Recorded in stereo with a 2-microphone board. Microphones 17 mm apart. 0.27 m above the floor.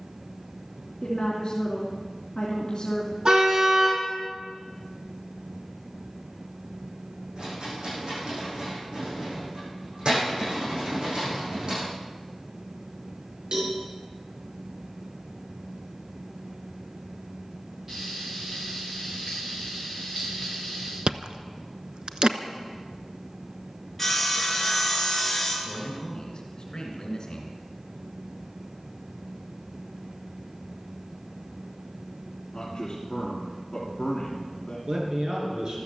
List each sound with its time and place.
1.0 s a woman speaking: 40° left (ahead or behind), 2.5 m
3.2 s a car horn: 65° right (ahead or behind), 6 m
7.4 s a rattle: 55° right (ahead or behind), 9.5 m
13.5 s a cowbell: 65° right (ahead or behind), 6.5 m
17.9 s frying: 15° right (ahead or behind), 5.5 m
21.1 s chewing: 60° right (ahead or behind), 0.9 m
24.0 s sawing: 15° left (ahead or behind), 4.5 m
25.6 s a man speaking: 50° left (ahead or behind), 3.5 m
32.5 s a man speaking: 35° left (ahead or behind), 3.5 m
34.9 s a man speaking: 45° right (ahead or behind), 4 m